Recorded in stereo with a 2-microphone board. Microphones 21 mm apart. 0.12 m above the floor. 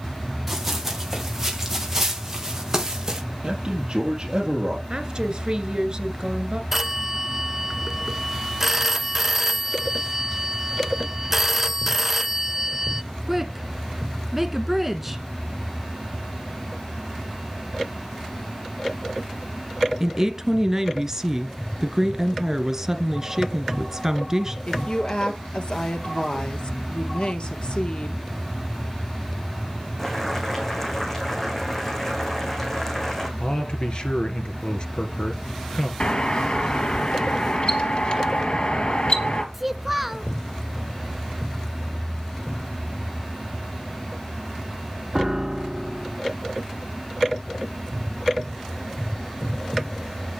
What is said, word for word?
Captain George Everard. After three years of going back. Quick! Make a bridge! In eight twenty-nine B C, the great empire was suddenly shaken to its foundation. If you act as I advise, you may succeed. Ah, to be sure, interposed Perker.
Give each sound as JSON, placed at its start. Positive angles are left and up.
{"t": 0.5, "sound": "running footsteps", "side_deg": -10, "distance_m": 6.0}
{"t": 3.4, "sound": "a man speaking", "side_deg": -35, "distance_m": 3.5}
{"t": 4.9, "sound": "a woman speaking", "side_deg": -40, "distance_m": 2.0}
{"t": 6.7, "sound": "a phone ringing", "side_deg": -20, "distance_m": 0.7}
{"t": 13.3, "sound": "a woman speaking", "side_deg": -15, "distance_m": 1.2}
{"t": 20.0, "sound": "a woman speaking", "side_deg": -25, "distance_m": 1.6}
{"t": 24.7, "sound": "a woman speaking", "side_deg": 60, "distance_m": 2.5}
{"t": 30.0, "sound": "boiling", "side_deg": 15, "distance_m": 4.0}
{"t": 33.4, "sound": "a man speaking", "side_deg": 45, "distance_m": 2.5}
{"t": 36.0, "sound": "a doorbell", "side_deg": 55, "distance_m": 3.0}
{"t": 39.5, "sound": "a child speaking", "side_deg": -10, "distance_m": 0.8}
{"t": 45.1, "sound": "a piano", "side_deg": -20, "distance_m": 0.7}